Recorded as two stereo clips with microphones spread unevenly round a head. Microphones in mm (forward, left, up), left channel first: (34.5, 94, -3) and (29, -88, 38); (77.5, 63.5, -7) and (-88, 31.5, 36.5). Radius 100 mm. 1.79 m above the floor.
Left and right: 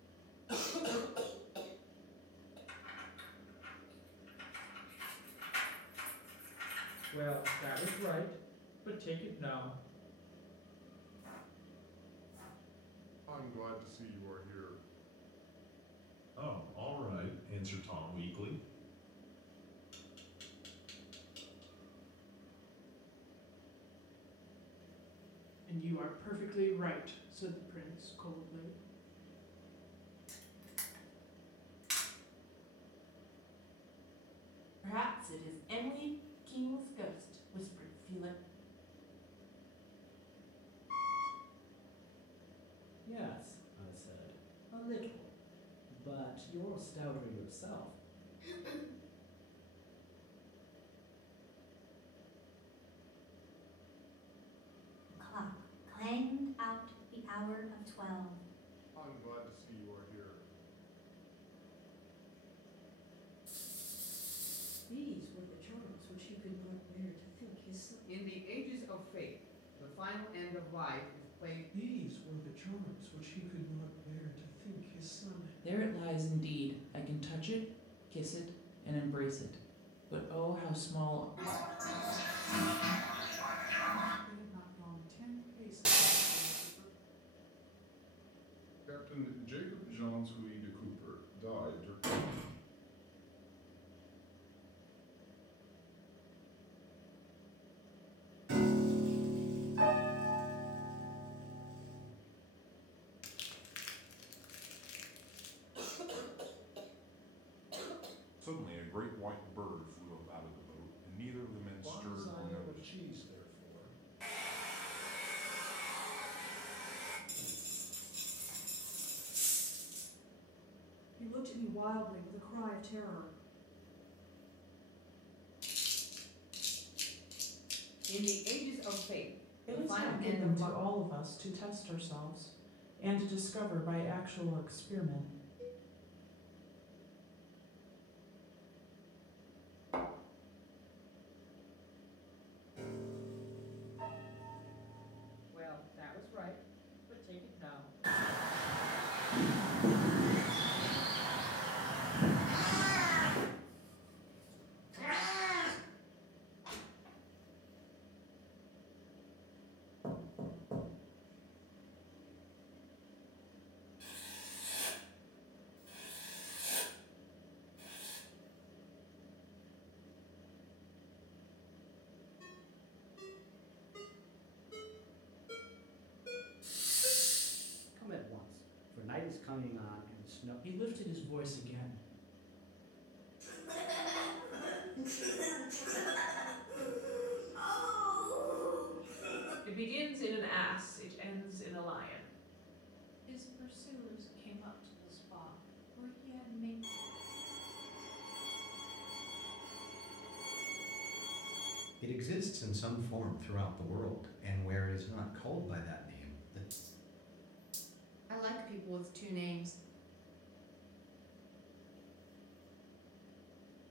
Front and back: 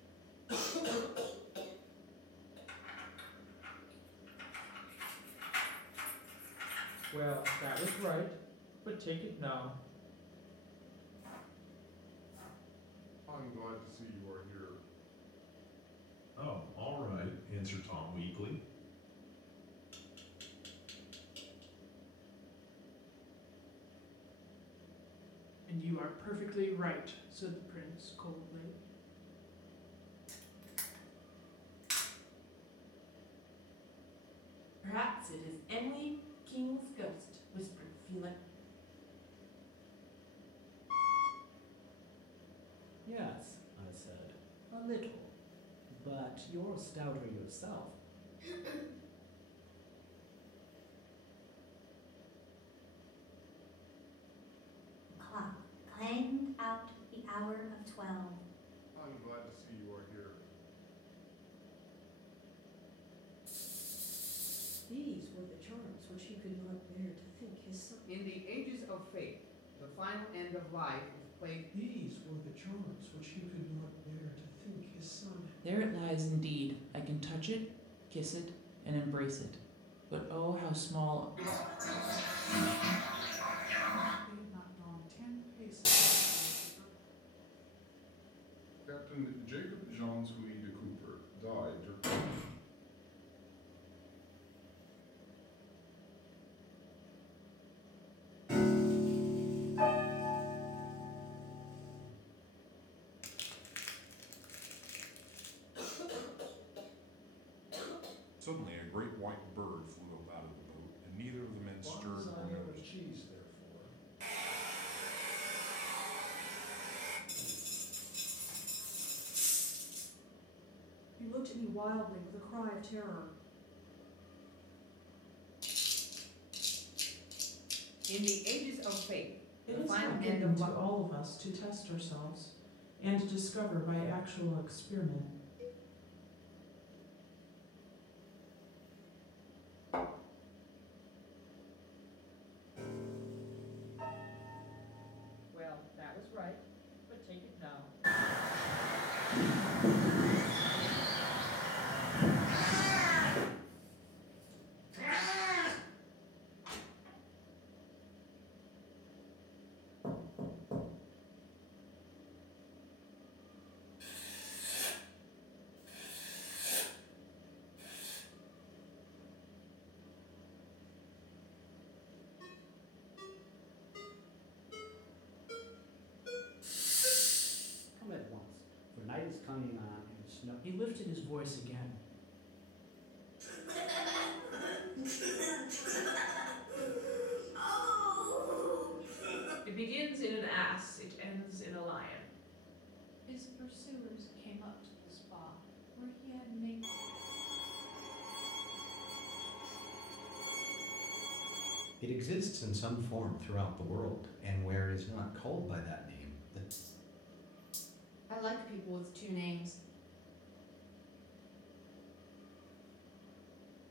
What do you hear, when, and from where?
0.5 s a cough: 20° left, 2.5 m
2.7 s keys jangling: 30° left, 1.5 m
7.1 s a woman speaking: 140° left, 0.6 m
11.2 s footsteps: 20° left, 1.9 m; by 12.6 s 35° right, 1.7 m
13.3 s a man speaking: 100° right, 0.5 m
16.4 s a man speaking: 30° right, 1.2 m
19.9 s tapping: 100° left, 1.4 m
25.7 s a woman speaking: 35° left, 1.1 m
30.3 s a camera shutter: 135° right, 0.8 m
34.8 s a woman speaking: 20° left, 2.5 m
40.9 s a squeak: 70° left, 1.4 m
43.1 s a man speaking: 150° left, 0.5 m
48.4 s throat clearing: 155° left, 0.9 m
55.1 s a woman speaking: 75° left, 1.9 m
59.0 s a man speaking: 30° left, 1.2 m
63.5 s a rattle: 35° left, 1.7 m
64.9 s a woman speaking: 130° left, 0.7 m
68.1 s a man speaking: 55° left, 0.7 m
71.7 s a woman speaking: 130° right, 1.1 m
75.6 s a woman speaking: 155° left, 0.6 m
81.4 s a toilet flushing: 10° left, 1.2 m
84.3 s a woman speaking: 110° right, 0.7 m
85.8 s frying: 50° right, 0.5 m
88.9 s a man speaking: 45° left, 1.5 m
92.0 s a door slam: 60° right, 1.2 m
98.5 s a piano: 85° right, 1.3 m
103.2 s crumpling: 95° left, 0.5 m
105.8 s a cough: 35° right, 1.0 m
108.4 s a man speaking: 170° right, 0.6 m
111.8 s a man speaking: 65° right, 0.9 m
114.2 s a hair dryer: 175° right, 0.6 m
117.3 s a dropped coin: 115° right, 1.6 m
121.2 s a woman speaking: 35° left, 1.4 m
125.6 s chewing: 85° left, 0.8 m
128.1 s a man speaking: 155° left, 0.7 m
129.7 s a woman speaking: 20° right, 1.4 m
135.6 s a cowbell: straight behind, 1.4 m
139.9 s a thud: 65° right, 1.3 m
142.8 s a piano: 110° right, 1.7 m
145.5 s a woman speaking: 10° left, 1.2 m
148.0 s a bird: 75° right, 0.9 m
152.4 s a cat meowing: 165° right, 1.6 m
156.6 s crushing: 15° left, 2.5 m
160.0 s knocking: 140° right, 1.1 m
164.0 s writing: 5° right, 2 m
172.4 s a ringtone: 10° left, 1.5 m
176.6 s a hiss: 20° left, 1.7 m
178.0 s a man speaking: 120° right, 0.5 m
180.6 s a man speaking: 110° left, 0.8 m
183.4 s laughter: 170° left, 0.6 m
189.7 s a woman speaking: 20° left, 2 m
193.3 s a woman speaking: 40° left, 1.9 m
196.8 s a violin: 120° left, 1.3 m
202.0 s a man speaking: 70° left, 0.9 m
206.7 s a dropped coin: 55° right, 1.9 m
208.3 s a woman speaking: 55° right, 0.9 m